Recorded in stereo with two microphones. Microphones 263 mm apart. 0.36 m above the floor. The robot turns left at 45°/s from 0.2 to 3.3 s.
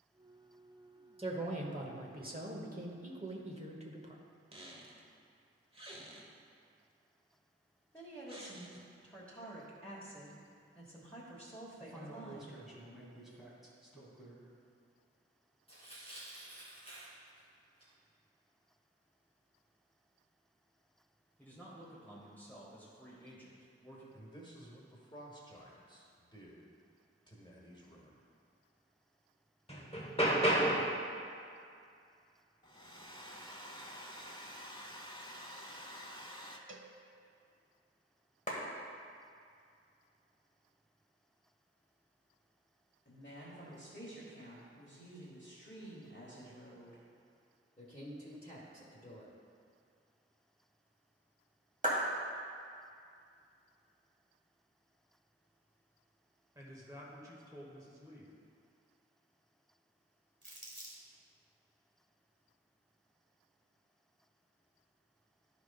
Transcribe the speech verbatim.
Zergoian thought he might be so and became equally eager to depart. Then he added some tartaric acid and some hypersulfate lime. Final illustration will make these facts still clearer. He does not look upon himself as a free agent working. And this is what the Frost Giants did to Natty's Road. The man from the spacer camp was using the stream as his road. There came two taps at the door. And is that what you've told Missus Lee?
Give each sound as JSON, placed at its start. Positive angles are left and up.
{"t": 1.2, "sound": "a man speaking", "azimuth_deg": -40, "distance_m": 1.0}
{"t": 4.5, "sound": "a squeak", "side_deg": -20, "distance_m": 1.0}
{"t": 7.9, "sound": "a woman speaking", "side_deg": 5, "distance_m": 1.3}
{"t": 11.8, "sound": "a man speaking", "side_deg": 0, "distance_m": 2.5}
{"t": 15.7, "sound": "tearing paper", "side_deg": 20, "distance_m": 2.5}
{"t": 21.4, "sound": "a man speaking", "side_deg": 5, "distance_m": 1.8}
{"t": 24.1, "sound": "a man speaking", "side_deg": 15, "distance_m": 1.4}
{"t": 29.7, "sound": "hammering", "side_deg": 20, "distance_m": 1.1}
{"t": 32.6, "sound": "a hair dryer", "side_deg": 20, "distance_m": 0.6}
{"t": 36.7, "sound": "a cowbell", "side_deg": -50, "distance_m": 0.6}
{"t": 38.5, "sound": "a clap", "side_deg": 30, "distance_m": 1.6}
{"t": 43.0, "sound": "a woman speaking", "side_deg": 45, "distance_m": 1.4}
{"t": 47.8, "sound": "a man speaking", "side_deg": 25, "distance_m": 1.3}
{"t": 51.8, "sound": "a clap", "side_deg": -30, "distance_m": 2.0}
{"t": 56.5, "sound": "a man speaking", "side_deg": -10, "distance_m": 1.2}
{"t": 60.4, "sound": "crumpling", "side_deg": -45, "distance_m": 1.6}